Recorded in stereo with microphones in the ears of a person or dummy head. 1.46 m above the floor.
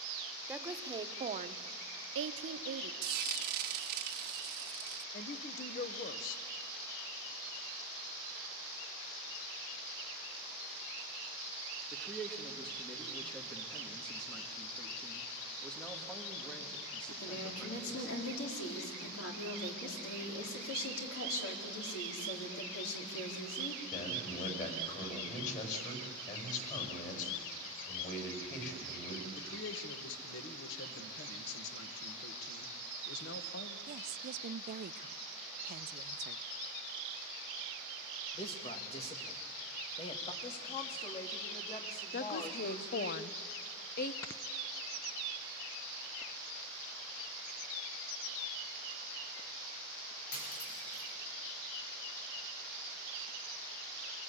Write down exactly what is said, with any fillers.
Douglas Haig, born eighteen eighty. And you can do your worst. The creation of this committee, which had been pending since nineteen thirteen, was now finally granted in September. The commencement of the disease and popular history is sufficient to cut short the disease so that the patient feels easy. Then led back to Colonel Winchester and his comrades and waited patiently. The creation of this committee, which had been pending since nineteen thirteen, was now finally... Yes, he has been very good, Pansy answered. This brought discipline. They had thought this constellated in the depths of Douglas Haig, born eight.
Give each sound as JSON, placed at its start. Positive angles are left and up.
{"t": 0.5, "sound": "a woman speaking", "side_deg": -10, "distance_m": 1.2}
{"t": 3.0, "sound": "frying", "side_deg": -55, "distance_m": 1.1}
{"t": 5.1, "sound": "a woman speaking", "side_deg": 45, "distance_m": 0.9}
{"t": 11.9, "sound": "a man speaking", "side_deg": 10, "distance_m": 2.0}
{"t": 17.1, "sound": "a woman speaking", "side_deg": 85, "distance_m": 4.0}
{"t": 23.9, "sound": "a man speaking", "side_deg": 40, "distance_m": 6.5}
{"t": 29.4, "sound": "a man speaking", "side_deg": 65, "distance_m": 1.6}
{"t": 33.9, "sound": "a woman speaking", "side_deg": -55, "distance_m": 0.5}
{"t": 38.3, "sound": "a man speaking", "side_deg": 35, "distance_m": 1.8}
{"t": 40.4, "sound": "a woman speaking", "side_deg": 35, "distance_m": 2.0}
{"t": 42.1, "sound": "a woman speaking", "side_deg": 55, "distance_m": 0.8}
{"t": 44.2, "sound": "snoring", "side_deg": 15, "distance_m": 0.5}
{"t": 50.3, "sound": "cutlery clinking", "side_deg": 60, "distance_m": 7.5}